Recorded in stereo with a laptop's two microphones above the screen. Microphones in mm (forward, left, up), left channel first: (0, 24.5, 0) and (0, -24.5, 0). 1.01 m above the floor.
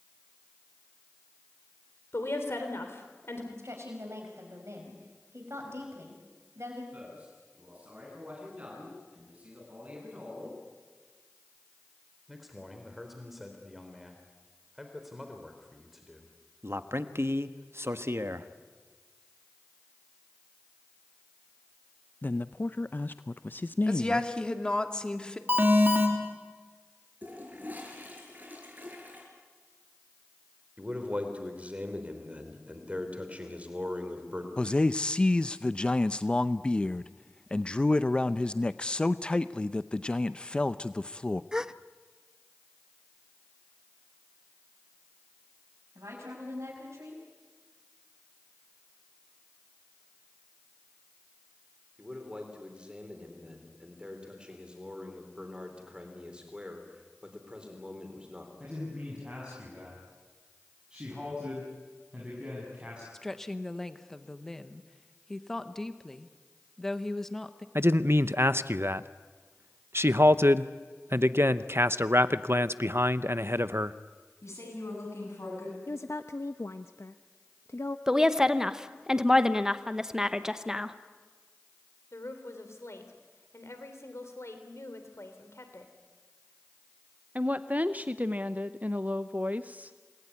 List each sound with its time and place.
2.1 s a woman speaking: 60° left (ahead or behind), 3.5 m
3.6 s a woman speaking: 70° right (ahead or behind), 5.5 m
6.9 s a man speaking: 30° right (ahead or behind), 10 m
12.3 s a man speaking: 5° right (ahead or behind), 3.5 m
16.6 s a man speaking: 60° right (ahead or behind), 1.2 m
22.2 s a woman speaking: 40° left (ahead or behind), 0.7 m
23.9 s a woman speaking: 20° left (ahead or behind), 2.5 m
25.5 s an alarm: 45° right (ahead or behind), 3 m
27.2 s a toilet flushing: 35° right (ahead or behind), 7 m
30.8 s a man speaking: 30° right (ahead or behind), 3 m
34.6 s a man speaking: 20° left (ahead or behind), 0.6 m
41.5 s a gasp: 10° right (ahead or behind), 0.6 m
46.0 s a woman speaking: 90° right, 6 m
52.0 s a man speaking: 20° right (ahead or behind), 3.5 m
58.6 s a man speaking: 20° right (ahead or behind), 7 m
63.1 s a woman speaking: 10° left (ahead or behind), 1.0 m
67.8 s a man speaking: 55° right (ahead or behind), 0.7 m
74.4 s a woman speaking: 75° left (ahead or behind), 9.5 m
75.9 s a woman speaking: 70° left (ahead or behind), 0.8 m
78.1 s a woman speaking: 10° right (ahead or behind), 0.8 m
82.1 s a woman speaking: 70° left (ahead or behind), 3 m
87.3 s a woman speaking: 35° right (ahead or behind), 0.7 m